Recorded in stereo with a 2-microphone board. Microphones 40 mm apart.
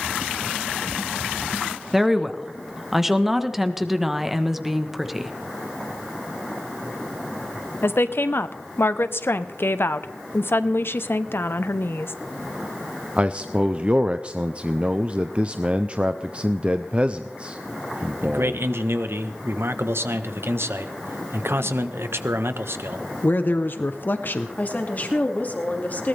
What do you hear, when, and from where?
1.9 s a woman speaking: 5° right (ahead or behind), 1.2 m
7.8 s a woman speaking: 70° left (ahead or behind), 0.9 m
13.2 s a man speaking: 30° right (ahead or behind), 0.6 m
18.2 s a man speaking: 90° right, 1.2 m
23.2 s a man speaking: 55° left (ahead or behind), 0.9 m
24.6 s a woman speaking: 40° left (ahead or behind), 2.5 m